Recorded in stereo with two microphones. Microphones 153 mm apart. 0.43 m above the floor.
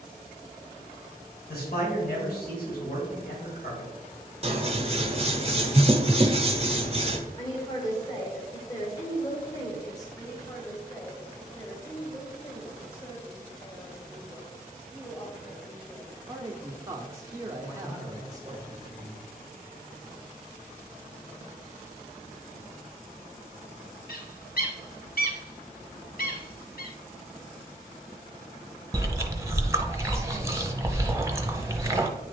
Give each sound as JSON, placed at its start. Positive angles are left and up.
{"t": 1.5, "sound": "a man speaking", "side_deg": 65, "distance_m": 2.5}
{"t": 4.4, "sound": "scissors", "side_deg": -40, "distance_m": 0.8}
{"t": 7.4, "sound": "a woman speaking", "side_deg": 25, "distance_m": 1.3}
{"t": 10.2, "sound": "a woman speaking", "side_deg": 15, "distance_m": 1.9}
{"t": 16.3, "sound": "a man speaking", "side_deg": -20, "distance_m": 0.7}
{"t": 17.6, "sound": "a man speaking", "side_deg": -20, "distance_m": 1.6}
{"t": 24.1, "sound": "a bird", "side_deg": 75, "distance_m": 1.3}
{"t": 28.9, "sound": "chewing", "side_deg": -20, "distance_m": 0.7}